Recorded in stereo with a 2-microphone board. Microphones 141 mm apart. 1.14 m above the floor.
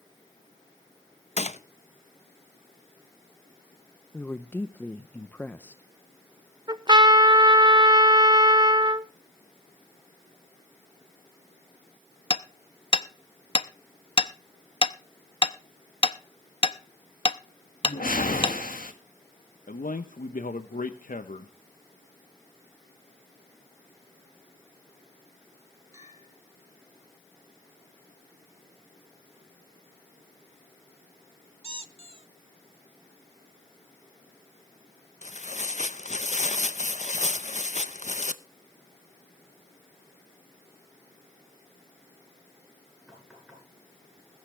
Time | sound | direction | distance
1.4 | a gunshot | 55° left (ahead or behind) | 0.8 m
4.1 | a woman speaking | 15° left (ahead or behind) | 0.6 m
6.7 | a trumpet | 30° right (ahead or behind) | 0.7 m
12.3 | hammering | 40° left (ahead or behind) | 0.7 m
17.8 | a whoosh | 80° left | 1.7 m
19.7 | a man speaking | 75° left (ahead or behind) | 0.8 m
25.9 | a bell | 20° right (ahead or behind) | 4.5 m
31.6 | a squeak | 45° right (ahead or behind) | 1.3 m
35.2 | tearing paper | 60° left (ahead or behind) | 0.8 m
43.1 | knocking | centre (ahead or behind) | 10 m